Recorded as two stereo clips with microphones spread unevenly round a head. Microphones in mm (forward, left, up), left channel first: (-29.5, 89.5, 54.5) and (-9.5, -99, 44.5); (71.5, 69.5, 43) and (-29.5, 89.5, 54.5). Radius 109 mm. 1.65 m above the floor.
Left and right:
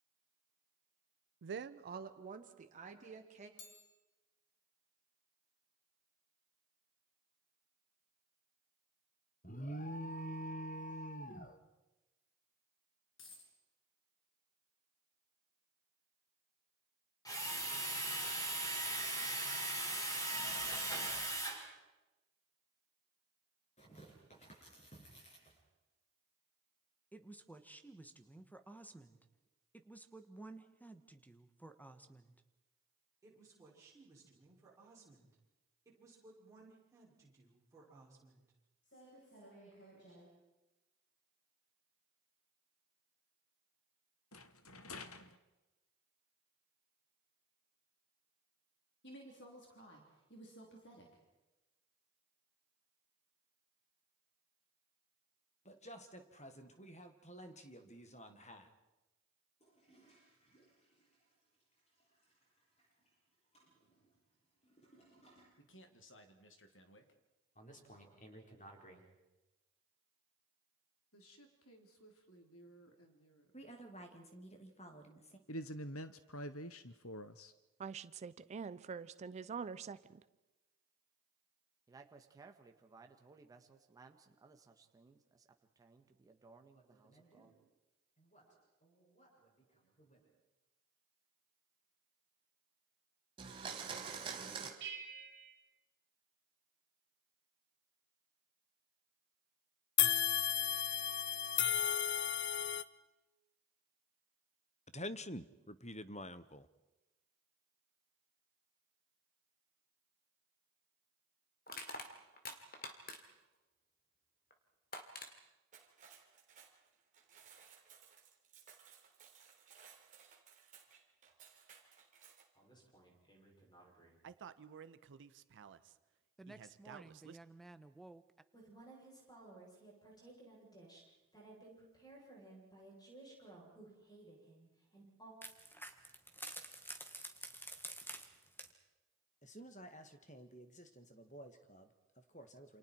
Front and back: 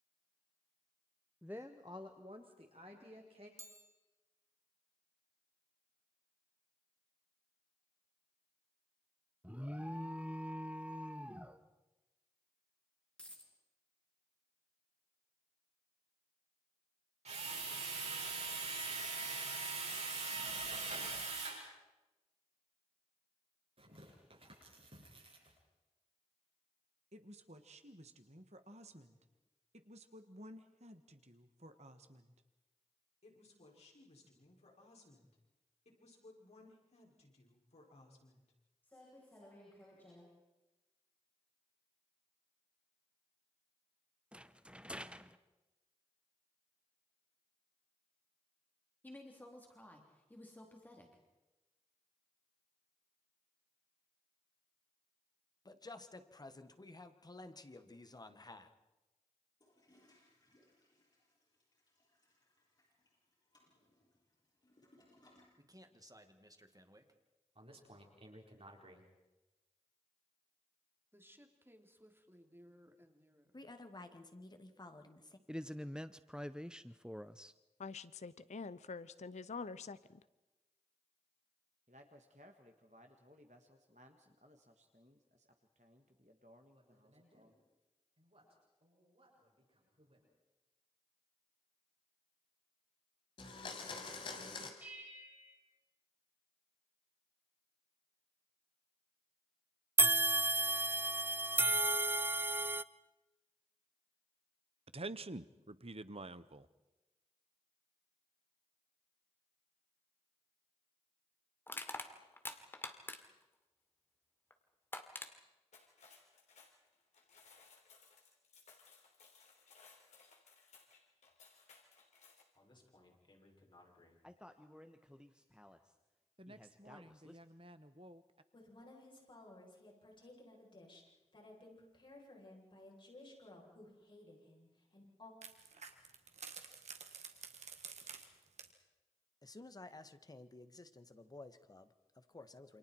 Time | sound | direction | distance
1.4 | a woman speaking | 105° right | 0.8 m
3.6 | a chime | 115° left | 2.5 m
9.4 | an alarm | 110° left | 1.0 m
13.2 | a dropped coin | 70° left | 4 m
17.2 | a drill | 165° left | 5.5 m
23.8 | tearing paper | 150° left | 7.5 m
27.1 | a woman speaking | 175° left | 1.4 m
33.2 | a woman speaking | 10° right | 6.5 m
38.8 | a woman speaking | 60° left | 9.5 m
44.3 | a rattle | 95° left | 1.0 m
49.0 | a woman speaking | 65° left | 3.5 m
55.6 | a man speaking | 40° left | 2.0 m
59.6 | a toilet flushing | 35° left | 10 m
65.6 | a man speaking | 115° left | 2.5 m
67.5 | a man speaking | 145° left | 4.5 m
71.1 | a woman speaking | 105° left | 3 m
73.5 | a woman speaking | 35° left | 2.5 m
75.5 | a man speaking | 90° left | 0.7 m
77.8 | a woman speaking | 25° right | 0.7 m
81.9 | a man speaking | 155° right | 1.6 m
86.7 | a man speaking | 150° left | 7 m
93.4 | a blender | 25° right | 1.7 m
94.8 | a bell | 110° right | 3.5 m
100.0 | a bell | 110° left | 0.6 m
104.9 | a man speaking | 150° left | 0.9 m
111.7 | crushing | 60° left | 1.9 m
115.7 | cutlery clinking | 30° right | 3.5 m
122.5 | a man speaking | 30° left | 6.5 m
124.2 | a man speaking | 105° right | 1.3 m
126.4 | a woman speaking | straight behind | 0.8 m
128.5 | a woman speaking | 25° left | 8.5 m
135.4 | a crack | 175° left | 1.9 m
139.4 | a man speaking | 40° left | 1.6 m